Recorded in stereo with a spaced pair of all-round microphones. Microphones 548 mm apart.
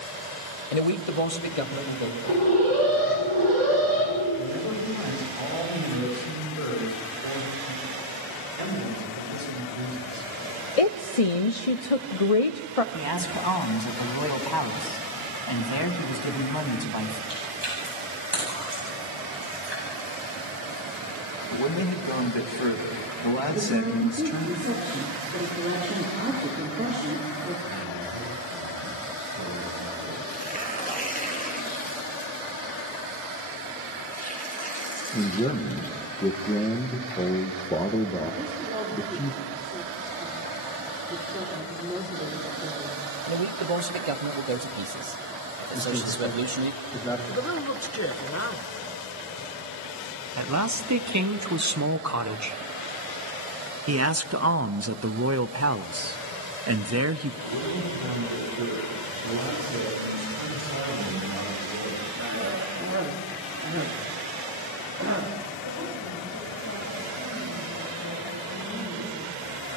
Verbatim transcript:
In a week, the boss picked up little boat. Whenever he went, all he knew was seeing birds or It seems she took great pride. He asked for alms at the royal palace, and there he was given money to buy fish. When they had gone a bit further, the lad said he must turn the direction of the confession. In German, with grand, old, father-daughter, the chief. In a week, the Bolshevik government will go to pieces. The Socialist Revolutionary. The room looks cheerful now. At last they came to a small cottage. He asked alms at the royal palace, and there he...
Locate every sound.
0.7 s a man speaking: 85° left, 0.7 m; by 2.1 s 75° left (ahead or behind), 2.5 m
2.2 s an alarm: 90° right, 7.5 m
4.3 s a man speaking: 80° right, 6.5 m
10.8 s a woman speaking: 90° left, 0.6 m
12.9 s a man speaking: 45° left (ahead or behind), 2 m
17.3 s chewing: 50° right (ahead or behind), 10 m
21.5 s a man speaking: 50° left (ahead or behind), 2.5 m
23.5 s a woman speaking: 25° right (ahead or behind), 5 m
27.6 s a man speaking: 45° right (ahead or behind), 9 m
30.3 s tearing paper: 15° left (ahead or behind), 3 m
35.1 s a man speaking: 10° left (ahead or behind), 1.6 m
38.3 s a woman speaking: 10° right (ahead or behind), 4 m
43.3 s a man speaking: 65° right (ahead or behind), 0.9 m
45.7 s a man speaking: 5° left (ahead or behind), 3 m
47.3 s a man speaking: 25° left (ahead or behind), 1.1 m
50.4 s a man speaking: 30° right (ahead or behind), 0.9 m
53.9 s a man speaking: 30° right (ahead or behind), 0.6 m
57.4 s a man speaking: 65° right (ahead or behind), 5.5 m
62.2 s a cough: 25° right (ahead or behind), 3 m
65.6 s a woman speaking: 40° right (ahead or behind), 6 m